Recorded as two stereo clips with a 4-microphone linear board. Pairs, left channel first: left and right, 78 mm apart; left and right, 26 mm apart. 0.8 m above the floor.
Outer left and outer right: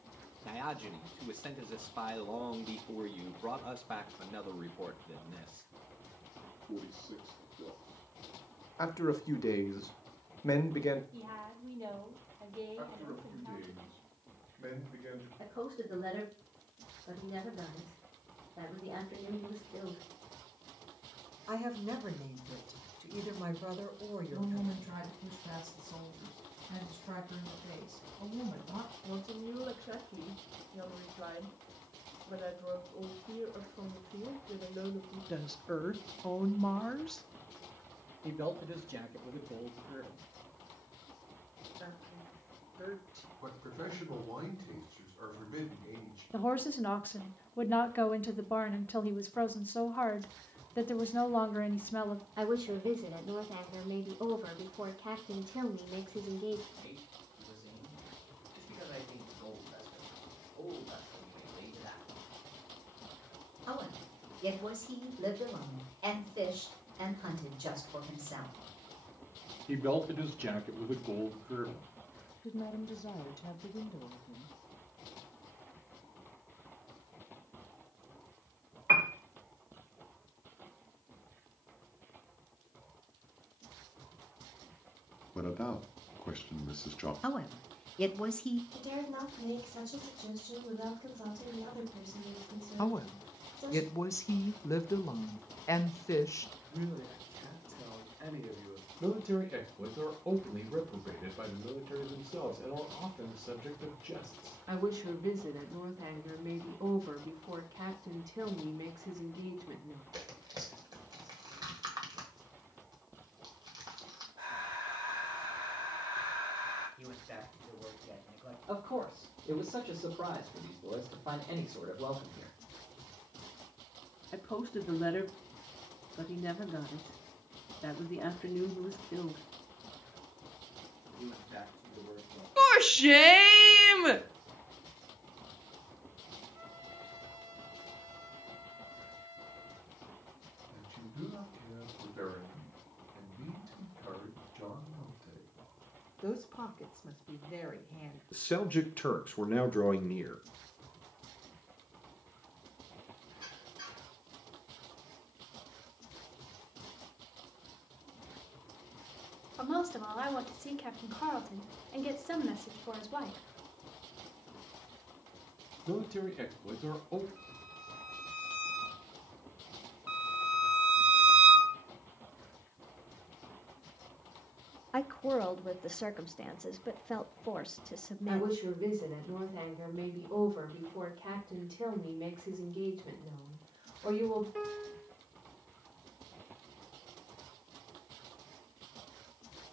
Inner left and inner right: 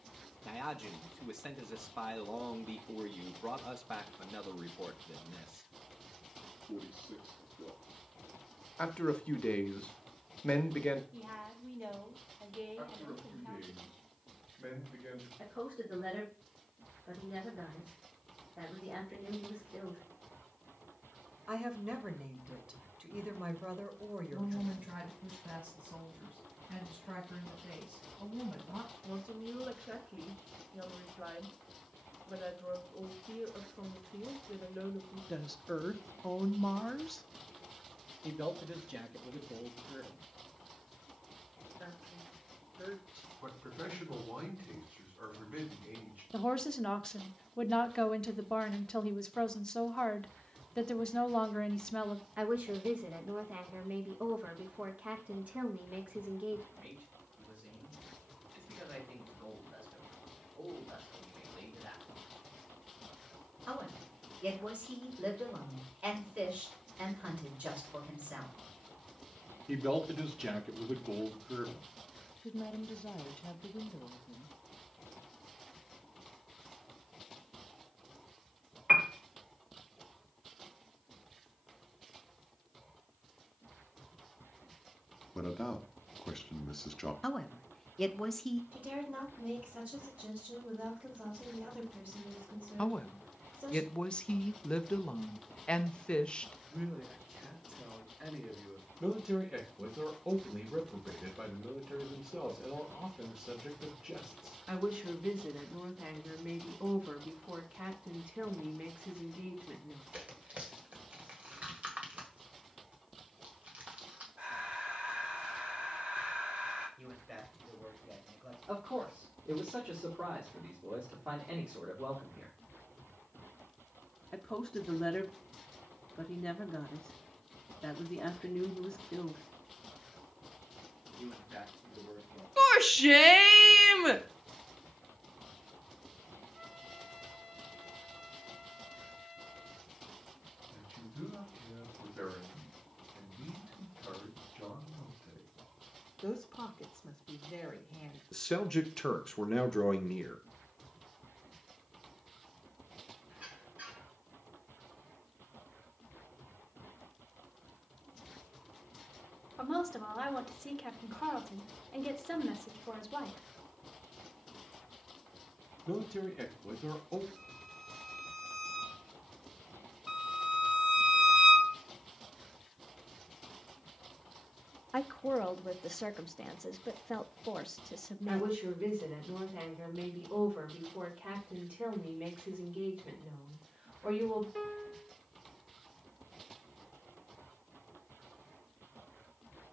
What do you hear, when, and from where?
0.5 s a man speaking: 20° right (ahead or behind), 0.7 m
6.7 s a man speaking: 65° right (ahead or behind), 5.5 m
8.8 s a man speaking: 45° left (ahead or behind), 0.7 m
11.1 s a woman speaking: 50° right (ahead or behind), 1.4 m
12.8 s a man speaking: 50° right (ahead or behind), 4.5 m
15.4 s a woman speaking: 70° right (ahead or behind), 3 m
21.5 s a woman speaking: 40° right (ahead or behind), 1.3 m
24.3 s a woman speaking: 80° right, 4.5 m
29.0 s a woman speaking: 45° right (ahead or behind), 1.4 m
35.3 s a woman speaking: 5° left (ahead or behind), 0.6 m
38.2 s a man speaking: 35° right (ahead or behind), 1.3 m
41.8 s a woman speaking: 50° right (ahead or behind), 3 m
43.4 s a man speaking: 70° right (ahead or behind), 5 m
46.3 s a woman speaking: 25° left (ahead or behind), 0.7 m
52.4 s a woman speaking: 60° right (ahead or behind), 1.3 m
56.7 s a man speaking: 80° right, 4.5 m
63.7 s a woman speaking: 80° right, 3.5 m
69.7 s a man speaking: 25° right (ahead or behind), 1.3 m
72.4 s a woman speaking: 50° left (ahead or behind), 0.8 m
78.9 s a piano: 40° right (ahead or behind), 1.3 m
85.3 s a man speaking: 10° left (ahead or behind), 0.7 m
87.2 s a woman speaking: 10° left (ahead or behind), 0.6 m
88.7 s a woman speaking: 75° right (ahead or behind), 5.5 m
92.8 s a woman speaking: 40° left (ahead or behind), 0.6 m
96.7 s a man speaking: 40° right (ahead or behind), 1.5 m
99.0 s a man speaking: 30° right (ahead or behind), 1.3 m
104.7 s a woman speaking: 50° right (ahead or behind), 1.3 m
110.1 s tearing paper: 60° right (ahead or behind), 1.8 m
114.4 s breathing: 70° right (ahead or behind), 2.5 m
117.0 s a man speaking: 15° right (ahead or behind), 2.5 m
118.7 s a man speaking: 65° right (ahead or behind), 2.5 m
124.3 s a woman speaking: 25° left (ahead or behind), 0.7 m
131.2 s a man speaking: 60° right (ahead or behind), 3 m
132.6 s a shout: 5° right (ahead or behind), 0.7 m
136.5 s a trumpet: 60° right (ahead or behind), 4.5 m
140.7 s a man speaking: 50° right (ahead or behind), 3.5 m
146.2 s a woman speaking: 15° left (ahead or behind), 0.7 m
148.3 s a man speaking: 20° left (ahead or behind), 0.7 m
153.3 s a squeak: 80° right, 3.5 m
159.6 s a woman speaking: 5° right (ahead or behind), 1.1 m
165.9 s a man speaking: 15° right (ahead or behind), 0.8 m
167.4 s a violin: 5° right (ahead or behind), 1.9 m
170.1 s a violin: 25° right (ahead or behind), 1.2 m
174.9 s a woman speaking: 10° left (ahead or behind), 0.5 m
178.3 s a woman speaking: 70° right (ahead or behind), 3 m
184.6 s a piano: 15° right (ahead or behind), 1.5 m